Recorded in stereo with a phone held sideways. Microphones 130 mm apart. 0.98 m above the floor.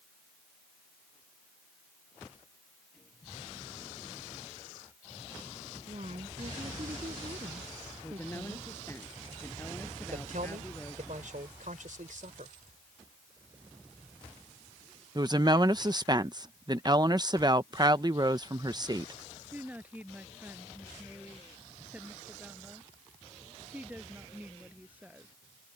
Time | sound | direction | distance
5.9 | a woman speaking | 55° right (ahead or behind) | ?
8.0 | a woman speaking | 20° left (ahead or behind) | ?
10.1 | a man speaking | 80° right | ?
15.2 | a woman speaking | 30° right (ahead or behind) | ?
19.5 | a woman speaking | 10° right (ahead or behind) | ?